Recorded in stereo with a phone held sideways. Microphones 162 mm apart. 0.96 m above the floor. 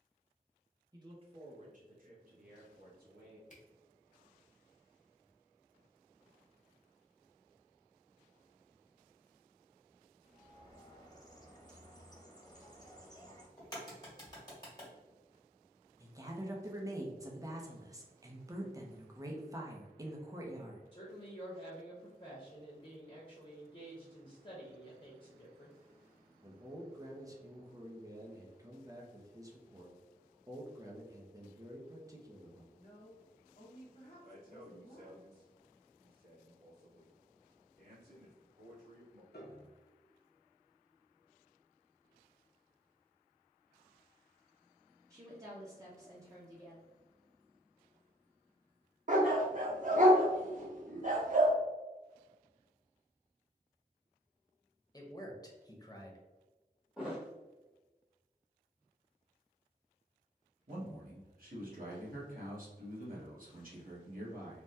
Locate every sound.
0.9 s a man speaking: 25° right (ahead or behind), 0.7 m; by 3.4 s 75° right (ahead or behind), 1.6 m
3.5 s a camera shutter: 50° left (ahead or behind), 0.8 m
10.3 s a bird: 25° left (ahead or behind), 0.7 m
13.6 s a crack: 25° left (ahead or behind), 1.4 m
16.0 s a woman speaking: 20° right (ahead or behind), 0.5 m
20.9 s a woman speaking: 40° left (ahead or behind), 0.7 m
26.4 s a man speaking: 20° right (ahead or behind), 0.5 m
32.8 s a woman speaking: 50° left (ahead or behind), 0.9 m
34.2 s a man speaking: 60° right (ahead or behind), 1.5 m
39.3 s a piano: 85° left, 0.6 m
45.1 s a woman speaking: 20° right (ahead or behind), 0.5 m
49.1 s a dog barking: 55° right (ahead or behind), 0.6 m
54.9 s a man speaking: 25° left (ahead or behind), 0.7 m
57.0 s a thud: 5° right (ahead or behind), 1.2 m
60.7 s a man speaking: 60° right (ahead or behind), 1.3 m